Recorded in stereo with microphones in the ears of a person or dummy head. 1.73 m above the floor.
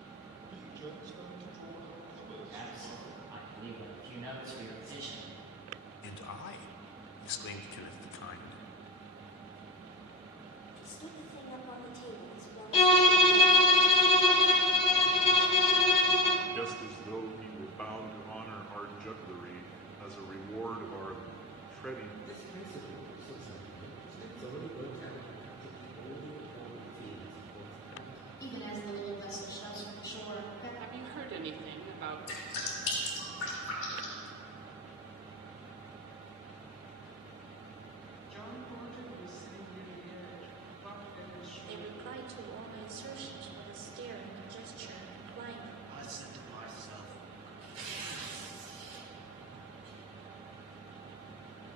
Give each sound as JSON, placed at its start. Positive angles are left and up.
{"t": 0.4, "sound": "a man speaking", "side_deg": 0, "distance_m": 1.0}
{"t": 2.5, "sound": "a man speaking", "side_deg": -20, "distance_m": 1.3}
{"t": 6.0, "sound": "a man speaking", "side_deg": 55, "distance_m": 0.6}
{"t": 10.8, "sound": "a woman speaking", "side_deg": 30, "distance_m": 1.0}
{"t": 12.7, "sound": "a violin", "side_deg": 30, "distance_m": 0.8}
{"t": 16.5, "sound": "a man speaking", "side_deg": 5, "distance_m": 0.5}
{"t": 22.2, "sound": "a man speaking", "side_deg": 20, "distance_m": 2.5}
{"t": 28.4, "sound": "a woman speaking", "side_deg": 20, "distance_m": 2.5}
{"t": 30.8, "sound": "a woman speaking", "side_deg": -55, "distance_m": 0.9}
{"t": 32.3, "sound": "dripping", "side_deg": 70, "distance_m": 3.5}
{"t": 38.3, "sound": "a woman speaking", "side_deg": 5, "distance_m": 2.0}
{"t": 41.7, "sound": "a woman speaking", "side_deg": -50, "distance_m": 1.1}
{"t": 45.9, "sound": "a man speaking", "side_deg": -30, "distance_m": 1.5}
{"t": 47.6, "sound": "tearing paper", "side_deg": -40, "distance_m": 1.7}